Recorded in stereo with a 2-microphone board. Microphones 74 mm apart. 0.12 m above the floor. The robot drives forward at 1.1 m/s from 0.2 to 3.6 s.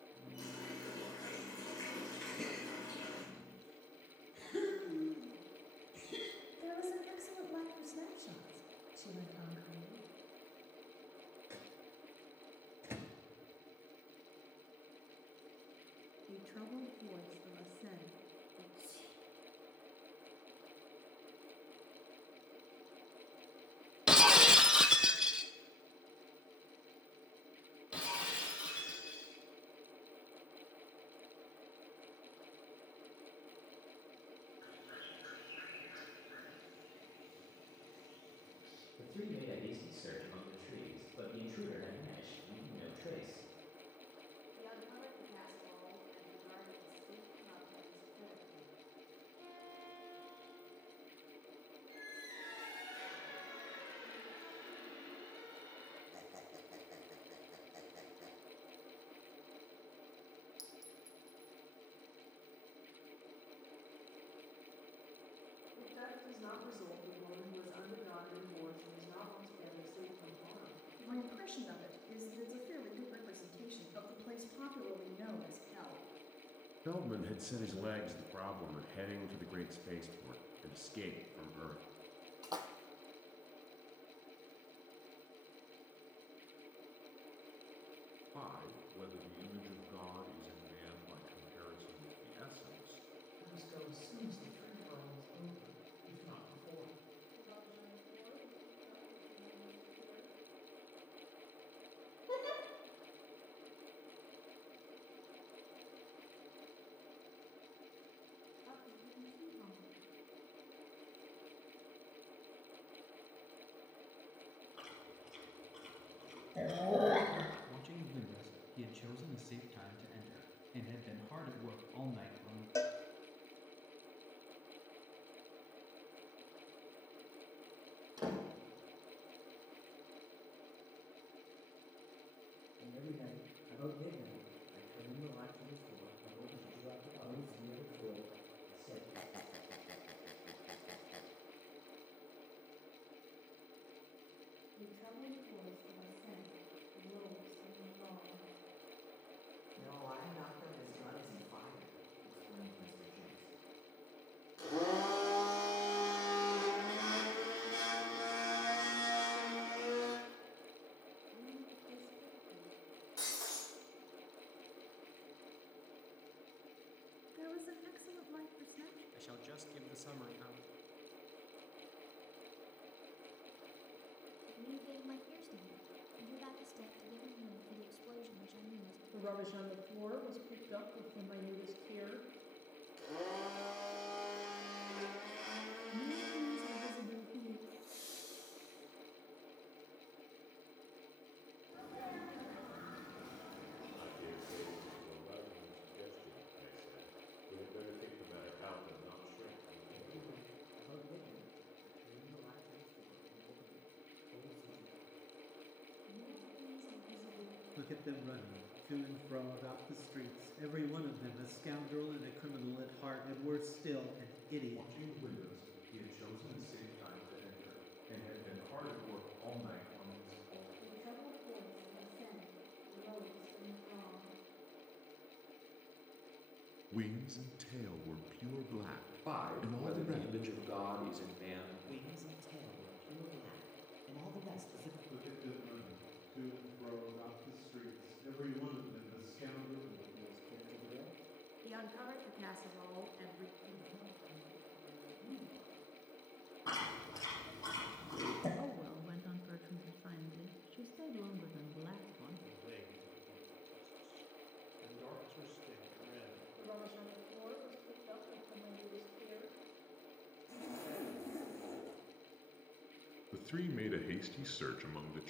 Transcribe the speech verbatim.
There was an excellent light for snapshots, she went on calmly. The troubled voice from Asen. The three made a hasty search among the trees, but the intruder had vanished, leaving no trace. They uncovered the castle and regarded the sleek contents critically. The theft does not result in a woman who has undergone a divorce and is not altogether safe from harm. My impression of it is that it's a fairly good representation of the place popularly known as Hell. Feldman had set his legs the problem of heading to the great spaceport and escape from Earth. five. Whether the image of God is in man by comparison with the essence. Let us go as soon as the tree world is over, if not before. Watching his windows, he had chosen a safe time to enter, and had been hard at work all night on the... And every night, about midnight, I turned the light to the floor, I opened the door up the others near the floor, and said, the troubling voice of Asen rose from the floor. No, I knocked up his guns and fire, explained Mister Chase. There was an excellent light for snapshots. I shall just give the summary out. Communicating my fears to him, and drew back a step to give him room for the explosion which I knew was... The rubbish on the floor was picked up with the minutest care. New things were visible here. I gave credit to the Russian suggestion, I said. We had better think the matter out and not shrink from the community. About midnight, I turned the light to the floor and opened it. Look at them running to and fro about the streets, every one of them a scoundrel and a criminal at heart, and worse still, an idiot. Watching the windows, he had chosen a safe time to enter, and had been hard at work all night on his fault. The troubled voice of Asen rose from the throng. Wings and tail were pure black. Five. And all the image of God is in man. Wings and tail were pure black, and all the rest was a... Look at them running to and fro about the streets, every one of them a scoundrel and the most capable. He uncovered the casserole and Oh well, went on Bertram defiantly. She stayed longer than the last one. And darks were still red. The rubbish on the floor was picked up with the minutest care. The three made a hasty search among the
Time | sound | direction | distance
0.4 | a running tap | 60° left (ahead or behind) | 8 m
2.2 | a gasp | 5° left (ahead or behind) | 1.4 m
6.5 | a woman speaking | 40° left (ahead or behind) | 2.5 m
11.5 | a microwave | 35° right (ahead or behind) | 1.3 m
16.3 | a woman speaking | centre (ahead or behind) | 1.2 m
18.8 | whispering | 40° left (ahead or behind) | 8.5 m
24.1 | breaking glass | 10° right (ahead or behind) | 0.7 m
27.9 | breaking glass | 15° right (ahead or behind) | 2.5 m
34.6 | a bird | 60° left (ahead or behind) | 3 m
39.0 | a man speaking | 55° left (ahead or behind) | 4.5 m
44.6 | a woman speaking | 25° left (ahead or behind) | 4.5 m
49.4 | a violin | 35° right (ahead or behind) | 2.5 m
51.9 | a squeak | 65° left (ahead or behind) | 6 m
56.1 | a squeak | 40° right (ahead or behind) | 2 m
60.6 | a clink | 55° left (ahead or behind) | 1.5 m
65.8 | a woman speaking | 70° left (ahead or behind) | 4.5 m
71.0 | a woman speaking | 15° left (ahead or behind) | 2 m
76.8 | a man speaking | 5° right (ahead or behind) | 1.2 m
82.4 | a splash | 60° right (ahead or behind) | 1.0 m
88.3 | a man speaking | 20° right (ahead or behind) | 1.6 m
93.4 | a woman speaking | 75° left (ahead or behind) | 5.5 m
97.3 | a woman speaking | 45° left (ahead or behind) | 9 m
102.3 | a giggle | 70° left (ahead or behind) | 3 m
108.7 | a woman speaking | 30° left (ahead or behind) | 3.5 m
114.8 | chewing | 10° right (ahead or behind) | 2 m
117.7 | a man speaking | 5° left (ahead or behind) | 2.5 m
122.8 | a cowbell | 45° left (ahead or behind) | 1.0 m
128.2 | a door slam | 65° right (ahead or behind) | 2.5 m
132.8 | a man speaking | 45° left (ahead or behind) | 7.5 m
136.5 | a man speaking | 45° left (ahead or behind) | 8 m
139.1 | a squeak | 20° left (ahead or behind) | 1.0 m
144.8 | a woman speaking | 75° left (ahead or behind) | 5 m
149.8 | a man speaking | 25° left (ahead or behind) | 5.5 m
154.6 | a blender | 50° left (ahead or behind) | 8 m
161.3 | a woman speaking | 55° right (ahead or behind) | 1.8 m
163.2 | breaking glass | 55° left (ahead or behind) | 6.5 m
167.3 | a woman speaking | 25° right (ahead or behind) | 1.1 m
169.1 | a man speaking | centre (ahead or behind) | 1.2 m
174.5 | a woman speaking | centre (ahead or behind) | 1.1 m
179.1 | a woman speaking | 50° right (ahead or behind) | 2 m
183.0 | a blender | 10° left (ahead or behind) | 2.5 m
185.9 | a woman speaking | 30° left (ahead or behind) | 1.5 m
187.7 | laughter | 50° left (ahead or behind) | 7 m
191.7 | a sneeze | 60° left (ahead or behind) | 7 m
194.0 | a man speaking | 50° left (ahead or behind) | 3 m
199.9 | a man speaking | 55° left (ahead or behind) | 5 m
206.1 | a woman speaking | 55° left (ahead or behind) | 2.5 m
207.8 | a man speaking | 35° right (ahead or behind) | 1.3 m
214.7 | a man speaking | 35° left (ahead or behind) | 6 m
220.8 | a woman speaking | 40° left (ahead or behind) | 8.5 m
226.9 | a man speaking | 15° right (ahead or behind) | 1.1 m
229.2 | a man speaking | 10° right (ahead or behind) | 2.5 m
231.8 | a man speaking | 5° left (ahead or behind) | 3 m
235.1 | a man speaking | 60° left (ahead or behind) | 6 m
239.8 | a man speaking | 45° right (ahead or behind) | 2.5 m
241.6 | a woman speaking | 30° right (ahead or behind) | 1.7 m
243.6 | a woman speaking | 60° left (ahead or behind) | 5 m
246.7 | chewing | 55° left (ahead or behind) | 3 m
248.6 | a woman speaking | 20° right (ahead or behind) | 1.1 m
252.4 | a man speaking | centre (ahead or behind) | 2.5 m
256.6 | a woman speaking | 55° right (ahead or behind) | 4.5 m
260.5 | a zipper | 40° left (ahead or behind) | 2 m
263.3 | a man speaking | 10° left (ahead or behind) | 1.2 m